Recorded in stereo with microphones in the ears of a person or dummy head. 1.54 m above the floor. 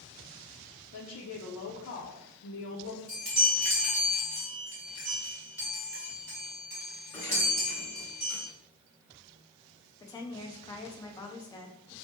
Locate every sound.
0.9 s a woman speaking: 75° left (ahead or behind), 0.6 m
3.1 s a chime: 20° left (ahead or behind), 1.5 m
10.0 s a woman speaking: 20° left (ahead or behind), 0.7 m